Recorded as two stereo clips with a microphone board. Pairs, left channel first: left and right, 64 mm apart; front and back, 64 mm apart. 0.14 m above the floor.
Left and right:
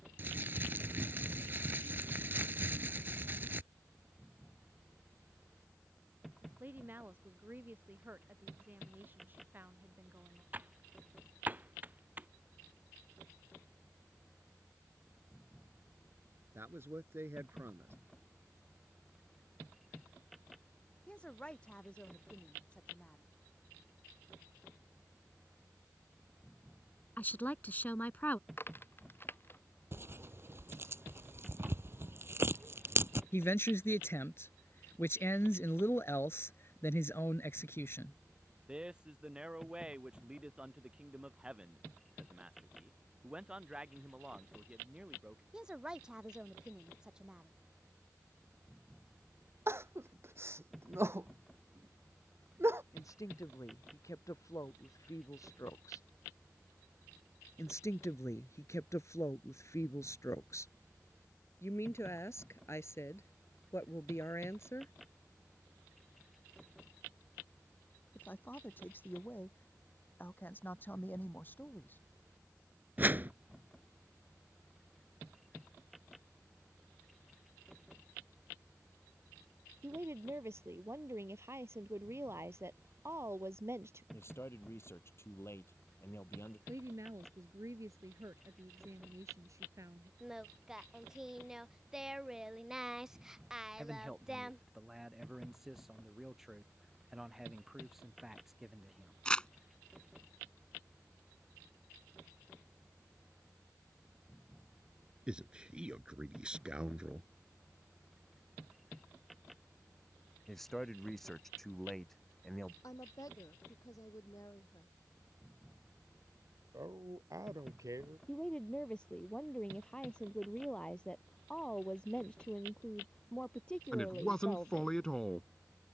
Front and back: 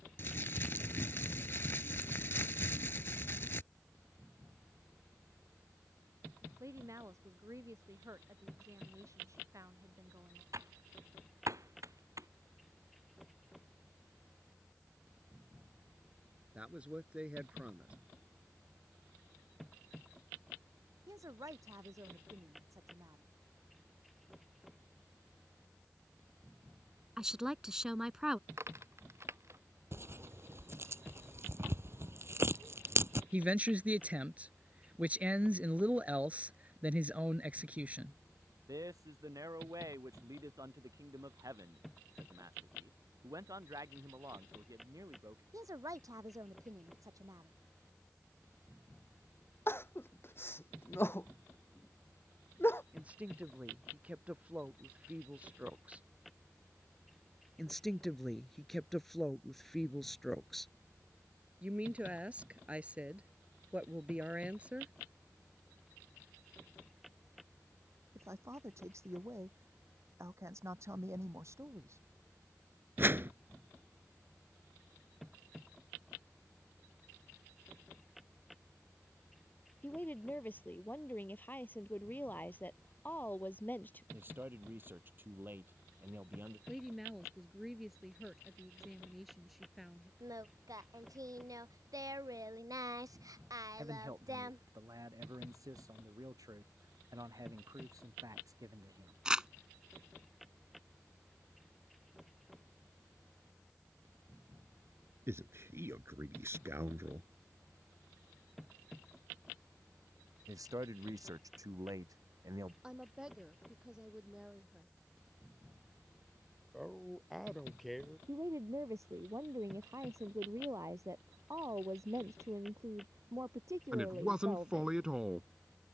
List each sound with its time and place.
0.2 s crumpling: 40° right
6.6 s a woman speaking: 150° right
10.5 s typing on a keyboard: 155° right
16.6 s a man speaking: 120° right
21.1 s a woman speaking: 160° left
27.2 s a woman speaking: 110° left
28.5 s a crack: 140° left
29.9 s tearing paper: 140° right
33.3 s a man speaking: 120° left
38.7 s a man speaking: 165° right
45.5 s a woman speaking: 170° right
49.7 s crying: 45° right
52.9 s a woman speaking: 115° left
57.6 s a woman speaking: 85° left
61.6 s a woman speaking: 115° left
68.2 s a man speaking: 145° left
73.0 s a whoosh: 140° right
79.8 s a woman speaking: 55° right
84.1 s a man speaking: 130° left
86.7 s a woman speaking: 90° right
90.2 s singing: 175° right
93.8 s a man speaking: 175° right
99.2 s crumpling: 130° left
105.3 s a man speaking: 160° right
110.5 s a man speaking: 175° left
112.8 s a woman speaking: 105° left
116.7 s a man speaking: 90° right
118.3 s a woman speaking: 160° left
123.9 s a man speaking: 140° left